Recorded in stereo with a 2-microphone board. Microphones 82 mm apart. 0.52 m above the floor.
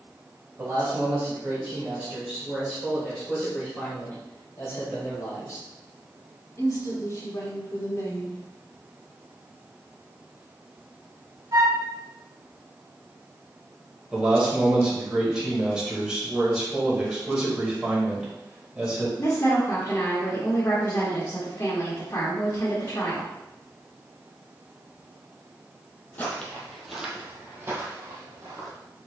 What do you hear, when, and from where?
0.6 s a man speaking: 30° right (ahead or behind), 1.9 m; by 5.7 s 45° left (ahead or behind), 2.5 m
6.6 s a woman speaking: 40° left (ahead or behind), 1.2 m
11.5 s a flute: 45° right (ahead or behind), 2 m
14.1 s a man speaking: 10° right (ahead or behind), 1.7 m
19.2 s a woman speaking: 35° left (ahead or behind), 1.3 m
26.2 s footsteps: 20° left (ahead or behind), 1.1 m; by 28.7 s 45° right (ahead or behind), 1.6 m